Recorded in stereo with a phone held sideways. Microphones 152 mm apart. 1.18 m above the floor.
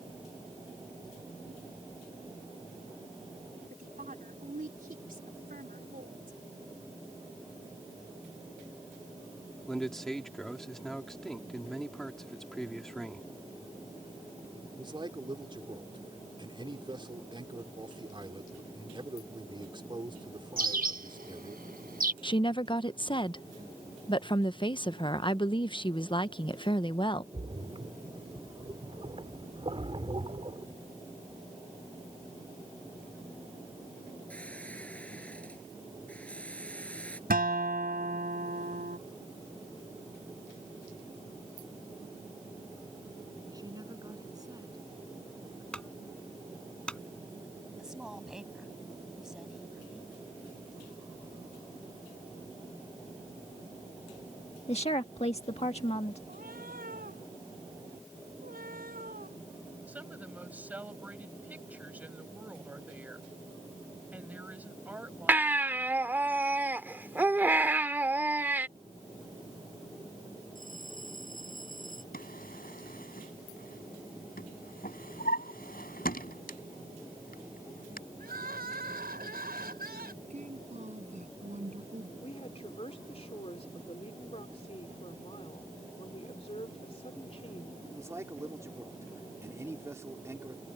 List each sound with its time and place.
3.7 s a woman speaking: 65° right (ahead or behind)
9.7 s a man speaking: 5° left (ahead or behind)
14.6 s a man speaking: 30° right (ahead or behind)
20.6 s a bird: 75° right (ahead or behind)
22.2 s a woman speaking: 30° left (ahead or behind)
27.3 s a splash: 35° right (ahead or behind)
34.3 s a squeak: 10° left (ahead or behind)
37.3 s a guitar: 75° right (ahead or behind)
43.5 s a woman speaking: 25° right (ahead or behind)
45.7 s a clunk: 5° left (ahead or behind)
47.8 s a woman speaking: 5° right (ahead or behind)
54.7 s a woman speaking: 45° left (ahead or behind)
56.3 s a cat meowing: 70° right (ahead or behind)
59.9 s a woman speaking: 10° right (ahead or behind)
65.3 s a baby crying: 10° right (ahead or behind)
70.5 s a bell: 55° right (ahead or behind)
72.1 s a drawer: 80° left
78.2 s crying: 85° right
80.2 s a woman speaking: 50° right (ahead or behind)
82.2 s a woman speaking: 45° left (ahead or behind)
87.8 s a man speaking: 20° right (ahead or behind)